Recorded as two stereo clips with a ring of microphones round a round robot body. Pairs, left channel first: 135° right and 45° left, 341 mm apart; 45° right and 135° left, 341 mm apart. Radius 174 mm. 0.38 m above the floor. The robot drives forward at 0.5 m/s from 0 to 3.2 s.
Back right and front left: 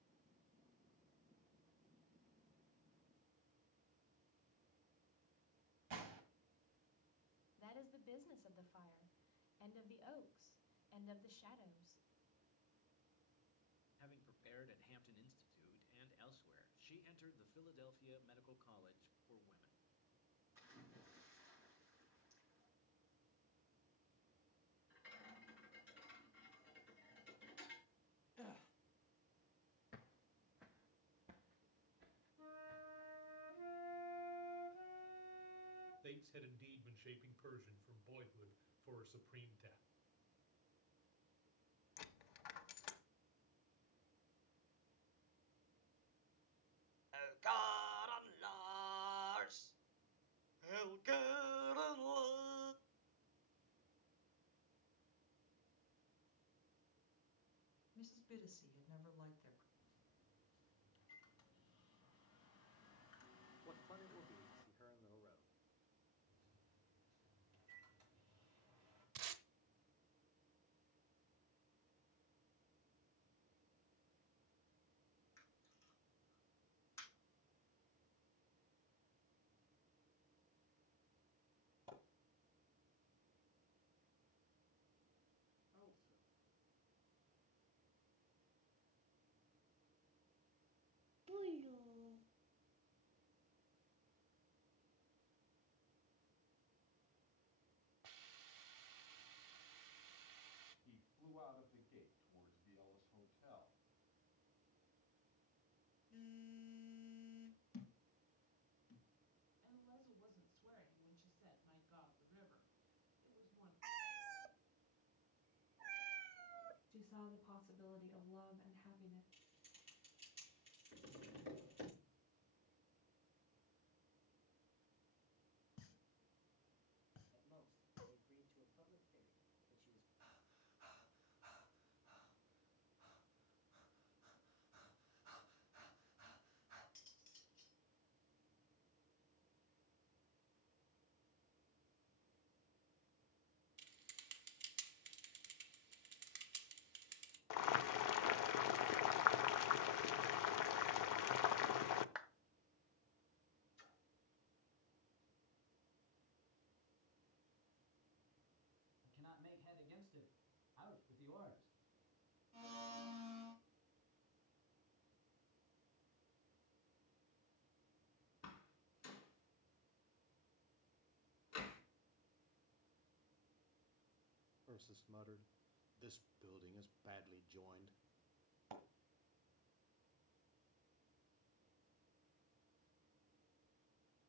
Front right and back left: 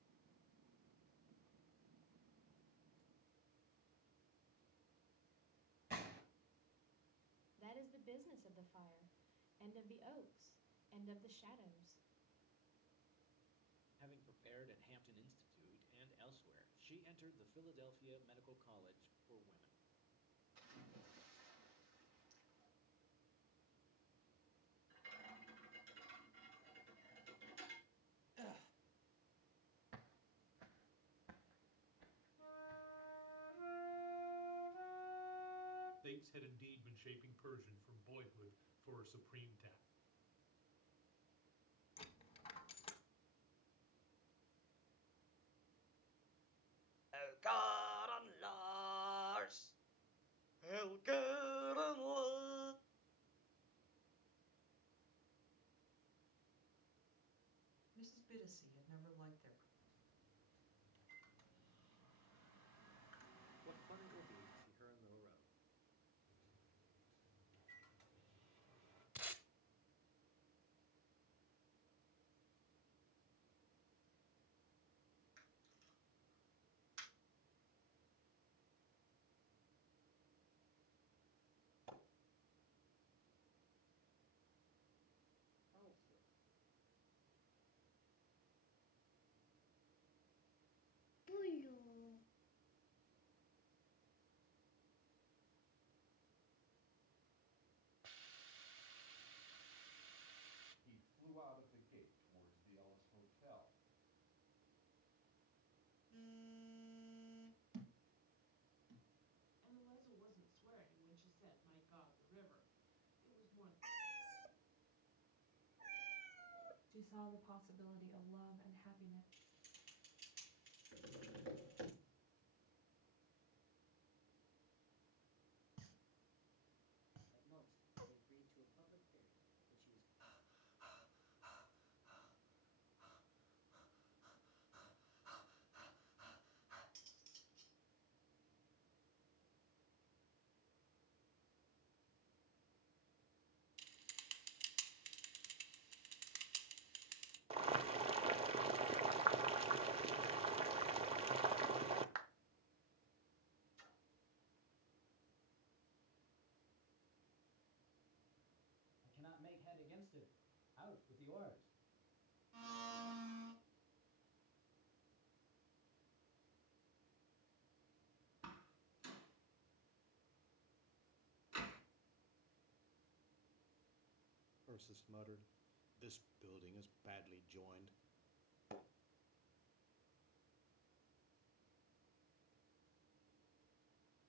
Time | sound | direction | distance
5.9 | a gunshot | 75° left | 2.5 m
7.6 | a woman speaking | 160° right | 1.8 m
14.0 | a man speaking | 155° right | 1.2 m
20.6 | a splash | 125° left | 6 m
24.9 | a rattle | 130° left | 6.5 m
28.4 | a gasp | 140° left | 1.2 m
29.9 | footsteps | 160° left | 1.0 m
32.4 | a flute | 125° left | 5 m
36.0 | a man speaking | 100° left | 2.5 m
42.0 | a dropped coin | 120° right | 1.0 m
47.1 | singing | 50° left | 0.8 m
58.0 | a woman speaking | 175° right | 3 m
59.8 | a microwave | 175° left | 2.5 m
63.6 | a man speaking | 155° left | 1.3 m
66.3 | a microwave | 95° left | 5 m
69.2 | tape being pulled | 50° left | 0.9 m
75.4 | a camera shutter | 145° left | 5 m
81.9 | a splash | 125° left | 7.5 m
85.7 | a man speaking | 125° left | 7 m
91.3 | a child speaking | 10° right | 0.6 m
98.0 | a hiss | 80° left | 1.0 m
100.8 | a man speaking | 160° right | 2.5 m
106.1 | a phone buzzing | 165° left | 2 m
107.7 | a thud | 170° left | 2.5 m
109.6 | a woman speaking | 95° left | 3.5 m
113.8 | a cat meowing | 65° left | 0.6 m
116.9 | a woman speaking | 145° left | 5.5 m
119.3 | typing on a keyboard | 120° left | 5.5 m
120.9 | tapping | 115° left | 6.5 m
125.8 | a pop | 175° left | 1.3 m
127.3 | a man speaking | 130° left | 6 m
130.2 | breathing | 85° left | 5 m
136.9 | cutlery clinking | 170° left | 6 m
143.8 | typing on a keyboard | 105° left | 0.9 m
147.5 | boiling | 155° right | 0.7 m
152.2 | a clap | 130° left | 1.1 m
153.8 | a splash | 170° left | 5 m
159.0 | a man speaking | 65° left | 2.0 m
162.5 | a blender | 120° left | 3 m
168.4 | a door slam | straight behind | 2.5 m
174.7 | a man speaking | 100° left | 0.8 m
178.7 | a splash | 70° left | 1.8 m